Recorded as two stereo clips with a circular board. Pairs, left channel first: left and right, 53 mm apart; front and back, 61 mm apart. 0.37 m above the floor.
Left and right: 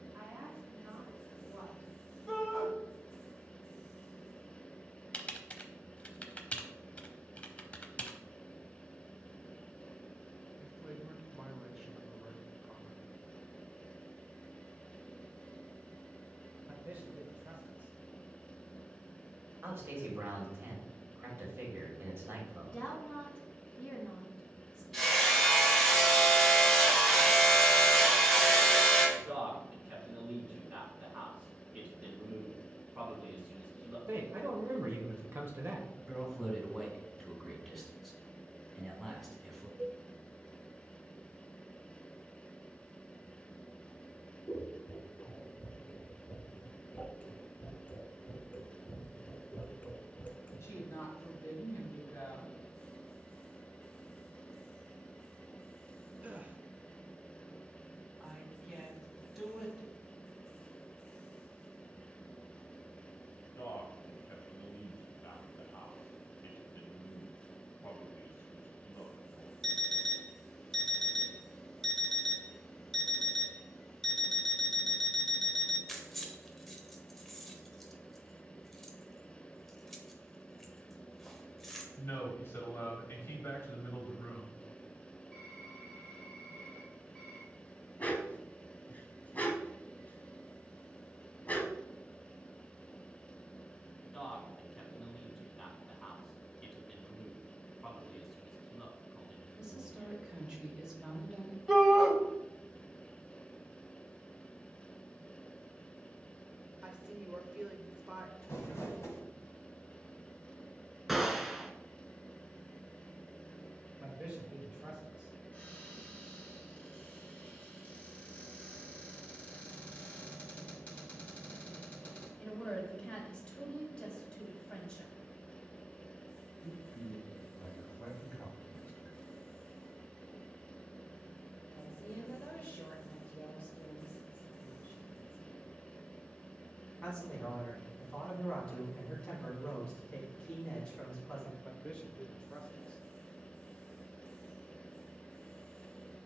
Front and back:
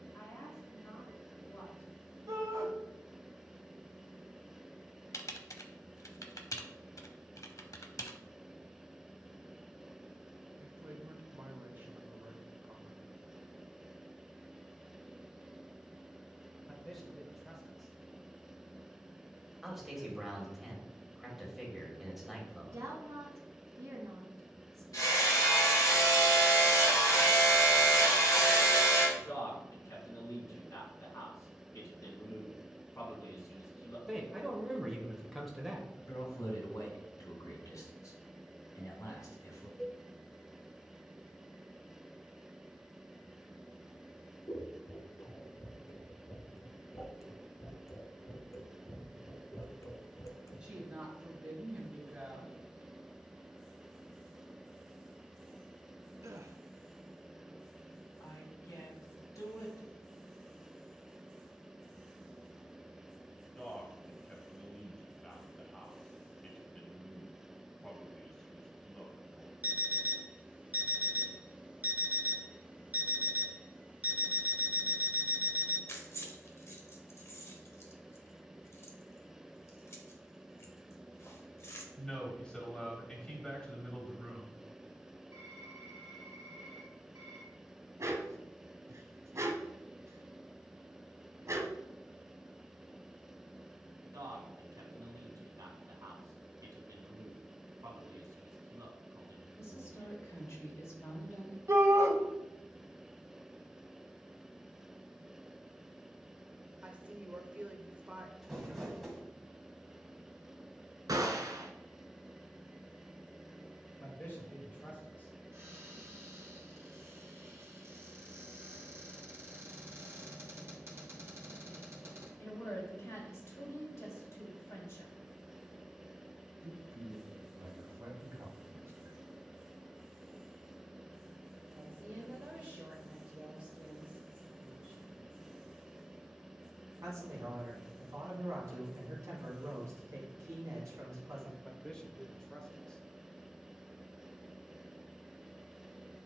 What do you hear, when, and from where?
0.1 s a woman speaking: 45° right, 3.5 m
2.3 s a shout: 170° left, 2.5 m
5.1 s typing on a keyboard: 25° left, 0.7 m
10.6 s a man speaking: 175° right, 1.0 m
16.6 s a man speaking: 85° right, 0.9 m
19.6 s a man speaking: 95° right, 1.9 m
22.7 s a woman speaking: 155° left, 2.5 m
24.9 s hammering: straight ahead, 3 m
29.2 s a man speaking: 30° right, 3.5 m
34.1 s a man speaking: 90° right, 1.1 m
36.1 s a man speaking: straight ahead, 3.5 m
39.8 s a cowbell: 90° right, 0.8 m
44.5 s scissors: 30° left, 0.8 m
50.6 s a woman speaking: 115° left, 3.5 m
56.2 s a gasp: 150° right, 0.7 m
58.2 s a woman speaking: 10° right, 2 m
63.4 s a man speaking: 80° left, 2.5 m
69.6 s an alarm clock: 160° left, 0.7 m
75.9 s keys jangling: 5° left, 1.0 m
82.0 s a man speaking: 75° left, 2.5 m
85.3 s typing on a keyboard: 170° left, 2.5 m
88.0 s a dog barking: 145° left, 0.9 m
94.0 s a man speaking: 170° left, 3.5 m
99.6 s a woman speaking: 20° right, 1.9 m
101.7 s a shout: straight behind, 1.7 m
106.8 s a woman speaking: 140° right, 0.9 m
108.4 s crumpling: 95° left, 1.9 m
111.1 s a gunshot: 175° right, 0.9 m
114.0 s a man speaking: 30° right, 1.7 m
115.5 s a cupboard door: 140° left, 2.5 m
122.4 s a woman speaking: 25° left, 2.5 m
126.6 s a man speaking: 140° left, 1.9 m
131.7 s a woman speaking: 125° left, 1.1 m
137.0 s a man speaking: 155° left, 2.5 m
141.6 s a man speaking: 60° left, 0.9 m